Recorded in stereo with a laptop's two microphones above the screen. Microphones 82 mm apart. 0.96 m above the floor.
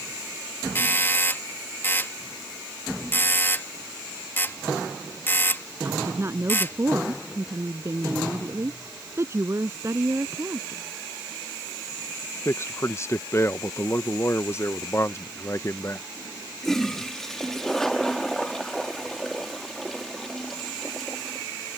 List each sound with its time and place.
0.8 s a doorbell: 30° left (ahead or behind)
5.8 s a woman speaking: 35° right (ahead or behind)
12.4 s a man speaking: 35° left (ahead or behind)
16.6 s a toilet flushing: 5° left (ahead or behind)